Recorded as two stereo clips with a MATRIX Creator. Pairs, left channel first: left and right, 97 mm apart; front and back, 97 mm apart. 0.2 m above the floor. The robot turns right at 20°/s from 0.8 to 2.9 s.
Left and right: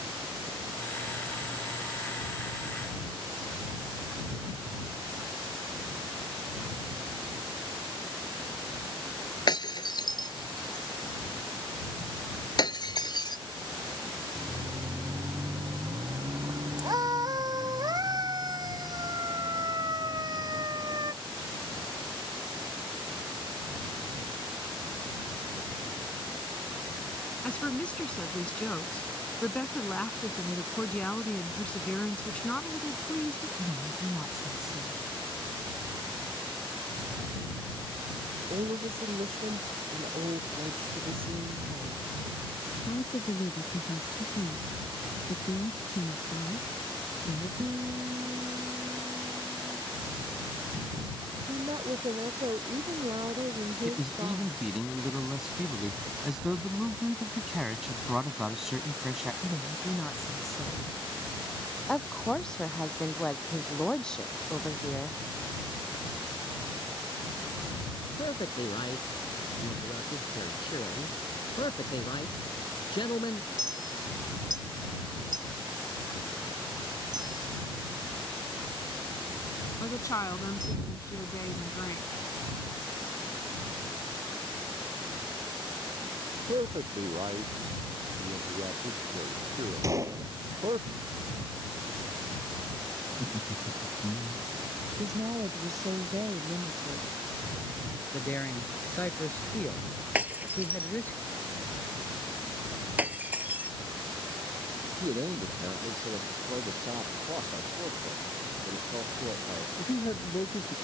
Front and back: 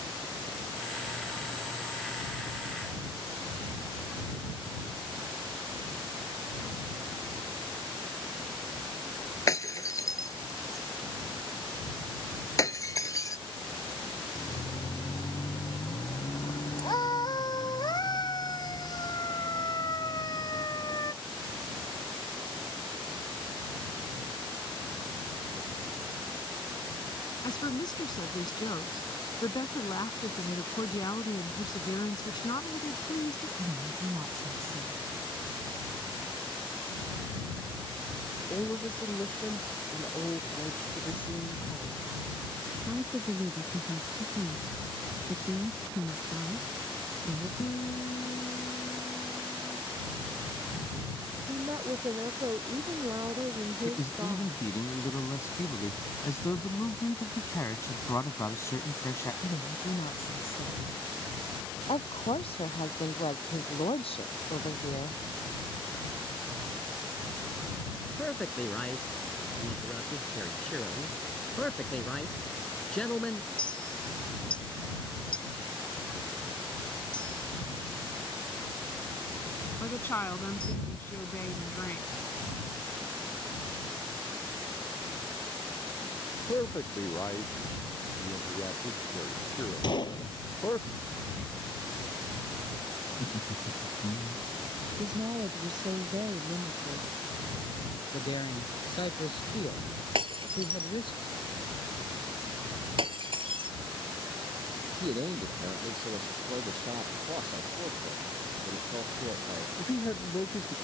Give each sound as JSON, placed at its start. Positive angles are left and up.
{"t": 9.5, "sound": "breaking glass", "azimuth_deg": 50}
{"t": 14.3, "sound": "a siren", "azimuth_deg": -40}
{"t": 27.4, "sound": "a woman speaking", "azimuth_deg": 15}
{"t": 33.6, "sound": "a woman speaking", "azimuth_deg": -175}
{"t": 38.5, "sound": "a woman speaking", "azimuth_deg": -70}
{"t": 42.8, "sound": "a woman speaking", "azimuth_deg": 100}
{"t": 47.6, "sound": "a guitar", "azimuth_deg": -30}
{"t": 51.5, "sound": "a woman speaking", "azimuth_deg": -130}
{"t": 53.9, "sound": "a man speaking", "azimuth_deg": -5}
{"t": 59.4, "sound": "a woman speaking", "azimuth_deg": 0}
{"t": 61.9, "sound": "a woman speaking", "azimuth_deg": 5}
{"t": 68.2, "sound": "a man speaking", "azimuth_deg": 80}
{"t": 73.6, "sound": "a clink", "azimuth_deg": -75}
{"t": 79.8, "sound": "a woman speaking", "azimuth_deg": 55}
{"t": 86.5, "sound": "a man speaking", "azimuth_deg": -60}
{"t": 89.8, "sound": "a gunshot", "azimuth_deg": -35}
{"t": 93.1, "sound": "laughter", "azimuth_deg": 10}
{"t": 95.0, "sound": "a woman speaking", "azimuth_deg": -140}
{"t": 98.1, "sound": "a man speaking", "azimuth_deg": 20}
{"t": 100.2, "sound": "breaking glass", "azimuth_deg": -165}
{"t": 105.0, "sound": "a man speaking", "azimuth_deg": -145}
{"t": 109.8, "sound": "a man speaking", "azimuth_deg": 55}